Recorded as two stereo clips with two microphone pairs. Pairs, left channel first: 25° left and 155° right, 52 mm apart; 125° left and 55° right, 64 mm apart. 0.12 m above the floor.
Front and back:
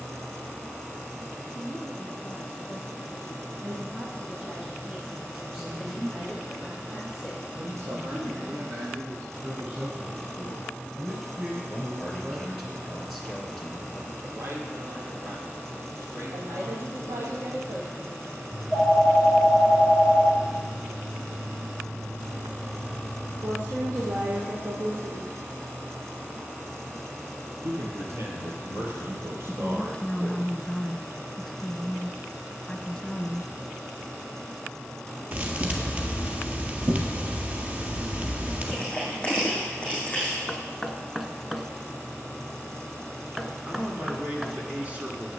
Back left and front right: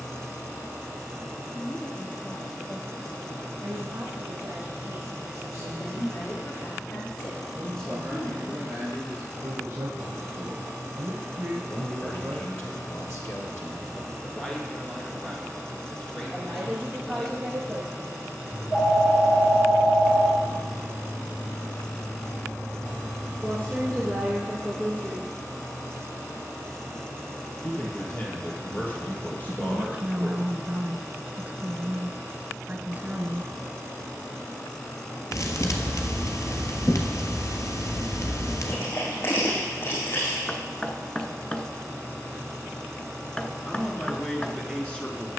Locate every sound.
1.5 s a woman speaking: 125° left, 2.5 m; by 3.5 s 155° left, 2 m
3.6 s a woman speaking: 100° right, 6 m
5.5 s a woman speaking: 125° left, 5 m
7.5 s a man speaking: 155° right, 5.5 m
9.4 s a man speaking: 95° right, 4 m
11.7 s a man speaking: 110° left, 2.5 m
14.2 s a man speaking: 165° right, 3 m
16.3 s a woman speaking: 150° right, 5.5 m
18.5 s a phone ringing: 150° left, 1.5 m
23.4 s a woman speaking: 160° right, 3.5 m
27.6 s a man speaking: straight behind, 3 m
29.5 s a woman speaking: 30° right, 1.1 m
35.3 s a thud: 145° left, 1.3 m
38.7 s crushing: 90° left, 5 m
40.5 s knocking: 110° left, 0.8 m
43.6 s a man speaking: 175° left, 1.8 m